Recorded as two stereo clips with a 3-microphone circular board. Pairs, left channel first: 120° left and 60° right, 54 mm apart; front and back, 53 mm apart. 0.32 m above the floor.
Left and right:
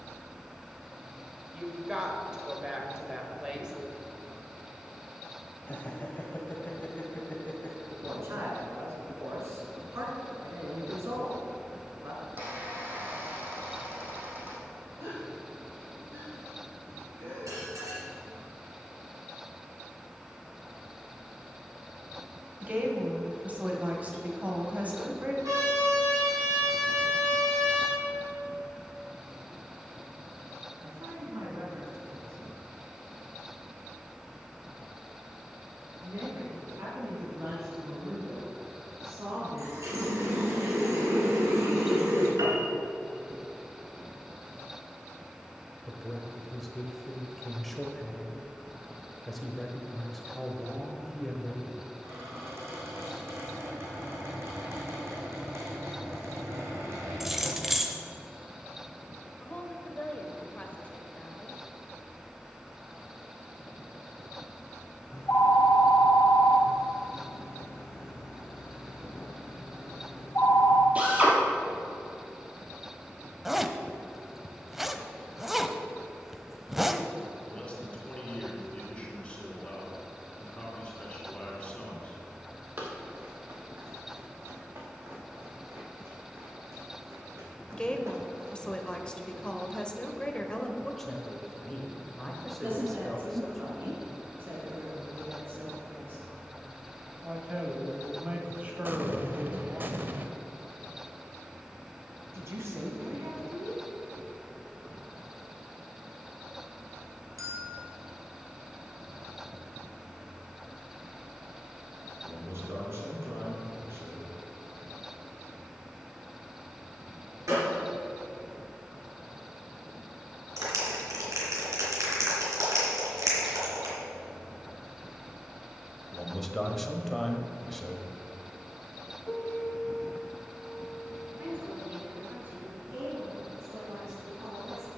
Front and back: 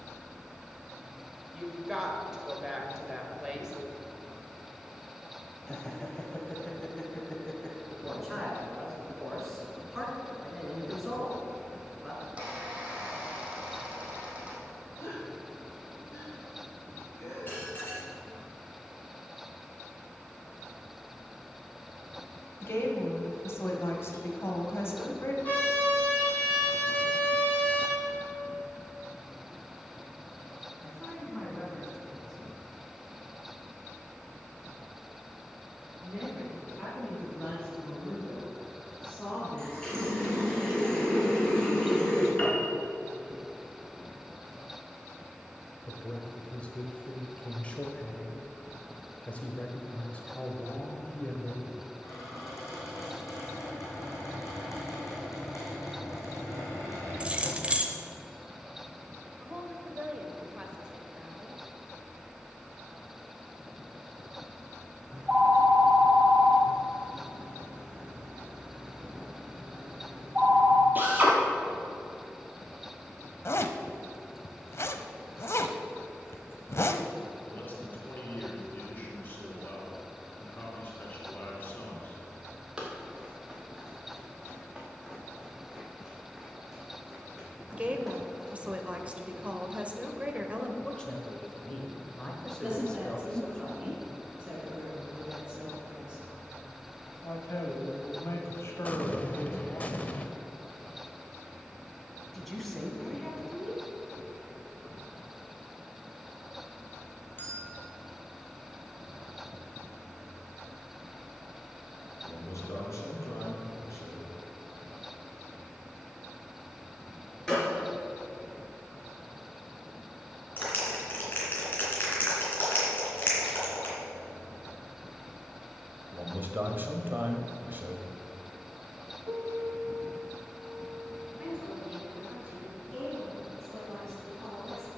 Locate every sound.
1.5 s a woman speaking: 115° right, 1.6 m
5.7 s laughter: 70° left, 1.4 m
7.9 s a man speaking: 90° right, 3 m
12.2 s a squeak: 110° right, 4 m
15.0 s a gasp: 30° right, 3.5 m
17.5 s dishes clattering: 55° right, 4 m
22.6 s a woman speaking: 5° right, 1.7 m
25.4 s a trumpet: 60° right, 4 m
30.8 s a man speaking: 80° right, 2.5 m
36.0 s a woman speaking: 70° right, 3 m
39.6 s a running tap: 75° right, 3.5 m
42.4 s a piano: 65° right, 2.5 m
45.9 s a man speaking: 35° left, 1.0 m
52.0 s a squeak: 25° right, 4 m
57.2 s keys jangling: 140° right, 0.9 m
59.4 s a woman speaking: 130° left, 1.2 m
65.1 s a phone ringing: 120° left, 1.3 m
71.0 s a drill: 120° right, 3 m
73.5 s a zipper: 25° left, 0.6 m
77.4 s a man speaking: 50° left, 3 m
82.8 s running footsteps: 105° right, 3 m; by 88.5 s 90° right, 6 m
87.7 s a woman speaking: 165° left, 0.9 m
90.8 s a man speaking: 45° left, 1.3 m
92.6 s a woman speaking: 110° right, 3.5 m
97.2 s a man speaking: 5° right, 1.6 m
98.8 s an explosion: 40° right, 0.6 m
102.3 s a woman speaking: 85° right, 2.5 m
107.4 s a bell: 50° right, 2.0 m
112.2 s a man speaking: 25° right, 3.5 m
117.5 s a gunshot: 75° right, 3.5 m
120.6 s a clap: 50° right, 3 m
126.1 s a man speaking: 155° right, 1.2 m
129.3 s a piano: 175° right, 1.4 m
131.4 s a woman speaking: 110° right, 4 m
132.8 s a woman speaking: 85° right, 2 m